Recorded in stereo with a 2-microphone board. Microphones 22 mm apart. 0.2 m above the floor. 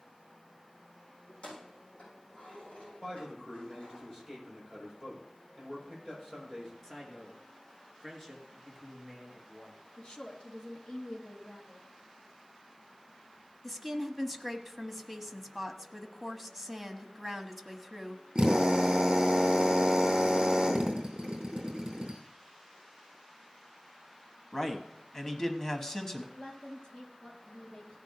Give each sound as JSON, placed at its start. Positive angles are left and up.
{"t": 1.3, "sound": "keys jangling", "side_deg": 60, "distance_m": 7.5}
{"t": 3.0, "sound": "a man speaking", "side_deg": 25, "distance_m": 7.0}
{"t": 6.8, "sound": "a man speaking", "side_deg": 20, "distance_m": 3.5}
{"t": 10.0, "sound": "a woman speaking", "side_deg": 50, "distance_m": 2.5}
{"t": 13.6, "sound": "a woman speaking", "side_deg": 0, "distance_m": 1.1}
{"t": 18.4, "sound": "a drill", "side_deg": -40, "distance_m": 3.0}
{"t": 24.5, "sound": "a man speaking", "side_deg": 25, "distance_m": 1.2}
{"t": 26.4, "sound": "a woman speaking", "side_deg": 40, "distance_m": 4.5}